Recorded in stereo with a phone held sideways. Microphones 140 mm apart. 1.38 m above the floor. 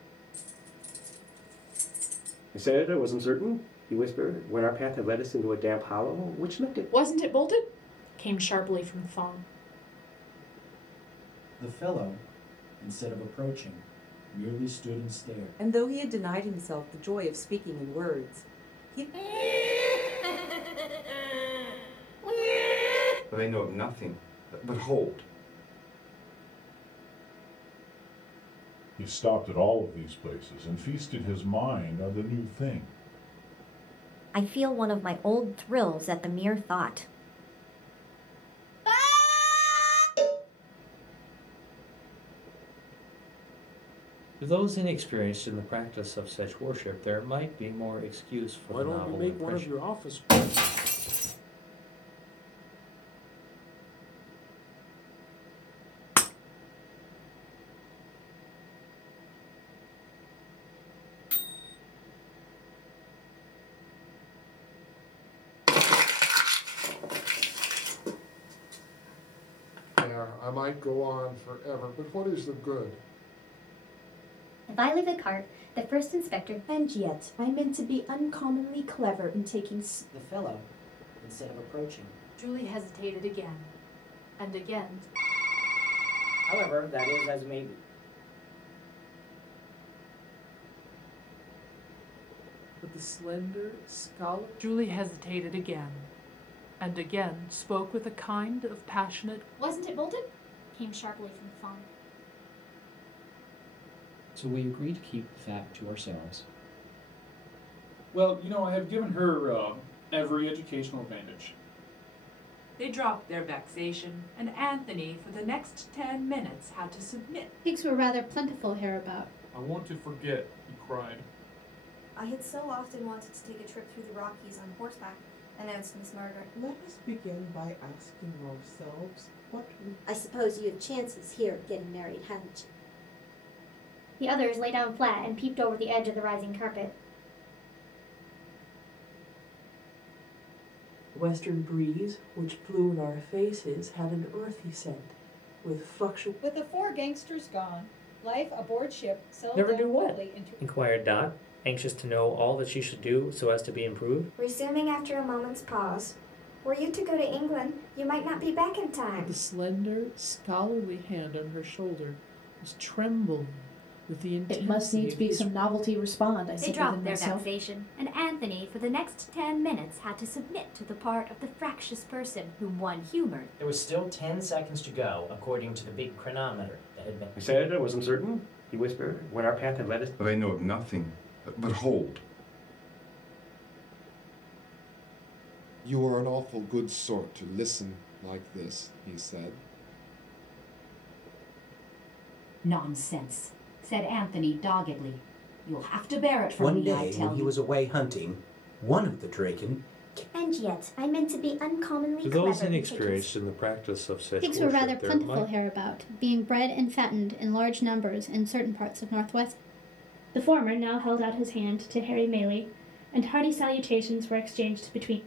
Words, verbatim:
The senator was uncertain. He whispered, when our path had led us into a damp hollow, which meant it... Wasn't it bolted? Came sharply from Thong. The fellow, instead of approaching, merely stood and stared. And though he had denied himself the joy of speaking in words, he... They know of nothing, but hold. He stopped at all of these places and feasted his mind on the new thing. I feel one of my old thrills at the mere thought. To those inexperienced in the practice of such worship, there might be more excuse for Why the novel impression. Why don't you make one of your officers? Yeah, I might go on forever, but what is the good? If I leave the cart, the first inspector... And yet, I meant to be uncommonly clever in taking... S the fellow, instead of approaching. Julie hesitated again, and again. However, that is as may be. With the slender, scholar... Julie hesitated again, and again spoke with a kind of passionate... Wasn't it bolted? Came sharply from the phone. So we agreed to keep the fact to ourselves. Well, you know, I have given her uh, every educational advantage. They dropped their vexation, and Anthony, for the next ten minutes, had to submit. Pigs were rather plentiful hereabout. I want to forget, he cried. I had so often wanted to take a trip through the Rockies on horseback, announced Miss Margaret. Let us begin by asking ourselves what we... I suppose you have chances here of getting married, haven't you? The others lay down flat and peeped over the edge of the rising carpet. The western breeze, which blew in our faces, had an earthy scent, with fluctuating... With the four gangsters gone, life aboard ship settled Never do what? Into... inquired Dot, anxious to know all that she should do so as to be improved. Resuming after a moment's pause. Were you to go to England, you might not be back in time. The slender, scholarly hand on her shoulder was trembling. With the it must need to be some novelty respond, I They dropped their myself. vexation, and Anthony, for the next ten minutes, had to submit to the part of the fractious person whom one humored. There was still ten seconds to go, according to the big chronometer that had been... The senator was uncertain. He whispered, when our path had led us... They know of nothing, but hold. You are an awful good sort to listen like this, he said. Nonsense, said Anthony doggedly. You'll have to bear it from One me, day, I tell when you. he was away hunting, one of the Draken... And yet, I meant to be uncommonly clever. To those inexperienced in the practice of such Pigs were rather plentiful hereabout, being bred and fattened in large numbers in certain parts of Northwest. The former now held out his hand to Harry Maylie, and hearty salutations were exchanged between...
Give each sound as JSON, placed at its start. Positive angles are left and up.
{"t": 0.3, "sound": "keys jangling", "side_deg": -20, "distance_m": 2.0}
{"t": 2.5, "sound": "a man speaking", "side_deg": -20, "distance_m": 2.0}
{"t": 6.9, "sound": "a woman speaking", "side_deg": 65, "distance_m": 0.7}
{"t": 11.6, "sound": "a man speaking", "side_deg": -15, "distance_m": 2.5}
{"t": 15.6, "sound": "a woman speaking", "side_deg": -20, "distance_m": 0.8}
{"t": 19.1, "sound": "laughter", "side_deg": 10, "distance_m": 0.6}
{"t": 23.3, "sound": "a man speaking", "side_deg": 15, "distance_m": 1.9}
{"t": 29.0, "sound": "a man speaking", "side_deg": 40, "distance_m": 1.3}
{"t": 34.3, "sound": "a woman speaking", "side_deg": -10, "distance_m": 0.5}
{"t": 38.9, "sound": "a shout", "side_deg": 50, "distance_m": 0.8}
{"t": 40.2, "sound": "a cowbell", "side_deg": 40, "distance_m": 0.9}
{"t": 44.4, "sound": "a man speaking", "side_deg": -50, "distance_m": 0.7}
{"t": 48.7, "sound": "a man speaking", "side_deg": 35, "distance_m": 0.6}
{"t": 50.3, "sound": "breaking glass", "side_deg": -35, "distance_m": 1.5}
{"t": 56.2, "sound": "breaking glass", "side_deg": 15, "distance_m": 0.8}
{"t": 61.3, "sound": "a microwave", "side_deg": -10, "distance_m": 1.4}
{"t": 65.7, "sound": "crumpling", "side_deg": -30, "distance_m": 0.9}
{"t": 70.0, "sound": "a man speaking", "side_deg": 30, "distance_m": 1.2}
{"t": 74.7, "sound": "a woman speaking", "side_deg": -10, "distance_m": 1.6}
{"t": 76.7, "sound": "a woman speaking", "side_deg": -35, "distance_m": 0.7}
{"t": 80.1, "sound": "a man speaking", "side_deg": -15, "distance_m": 2.5}
{"t": 82.4, "sound": "a woman speaking", "side_deg": 20, "distance_m": 1.4}
{"t": 85.2, "sound": "typing on a keyboard", "side_deg": -65, "distance_m": 0.9}
{"t": 86.5, "sound": "a man speaking", "side_deg": 15, "distance_m": 1.3}
{"t": 92.8, "sound": "a woman speaking", "side_deg": -15, "distance_m": 0.8}
{"t": 94.6, "sound": "a woman speaking", "side_deg": -10, "distance_m": 0.5}
{"t": 99.6, "sound": "a woman speaking", "side_deg": 45, "distance_m": 1.4}
{"t": 104.4, "sound": "a man speaking", "side_deg": -50, "distance_m": 1.2}
{"t": 108.1, "sound": "a man speaking", "side_deg": 30, "distance_m": 2.0}
{"t": 112.8, "sound": "a woman speaking", "side_deg": -5, "distance_m": 2.0}
{"t": 117.7, "sound": "a woman speaking", "side_deg": -70, "distance_m": 1.1}
{"t": 119.5, "sound": "a man speaking", "side_deg": -10, "distance_m": 1.0}
{"t": 122.2, "sound": "a woman speaking", "side_deg": 15, "distance_m": 2.5}
{"t": 126.5, "sound": "a woman speaking", "side_deg": 35, "distance_m": 1.9}
{"t": 130.1, "sound": "a woman speaking", "side_deg": 25, "distance_m": 2.0}
{"t": 134.2, "sound": "a woman speaking", "side_deg": -70, "distance_m": 1.1}
{"t": 141.2, "sound": "a woman speaking", "side_deg": -20, "distance_m": 1.6}
{"t": 146.4, "sound": "a woman speaking", "side_deg": 50, "distance_m": 1.1}
{"t": 149.6, "sound": "a man speaking", "side_deg": 70, "distance_m": 0.7}
{"t": 154.4, "sound": "a woman speaking", "side_deg": -15, "distance_m": 1.8}
{"t": 159.2, "sound": "a woman speaking", "side_deg": -55, "distance_m": 0.6}
{"t": 164.5, "sound": "a woman speaking", "side_deg": 15, "distance_m": 0.6}
{"t": 166.6, "sound": "a woman speaking", "side_deg": -15, "distance_m": 0.9}
{"t": 173.6, "sound": "a man speaking", "side_deg": 20, "distance_m": 2.5}
{"t": 177.4, "sound": "a man speaking", "side_deg": 10, "distance_m": 1.2}
{"t": 180.2, "sound": "a man speaking", "side_deg": 0, "distance_m": 1.3}
{"t": 185.8, "sound": "a man speaking", "side_deg": -60, "distance_m": 0.5}
{"t": 192.6, "sound": "a woman speaking", "side_deg": 50, "distance_m": 1.1}
{"t": 196.6, "sound": "a man speaking", "side_deg": 20, "distance_m": 1.1}
{"t": 200.3, "sound": "a woman speaking", "side_deg": 5, "distance_m": 1.2}
{"t": 202.2, "sound": "a man speaking", "side_deg": 60, "distance_m": 0.7}
{"t": 204.4, "sound": "a woman speaking", "side_deg": -60, "distance_m": 0.6}
{"t": 210.3, "sound": "a woman speaking", "side_deg": -65, "distance_m": 0.6}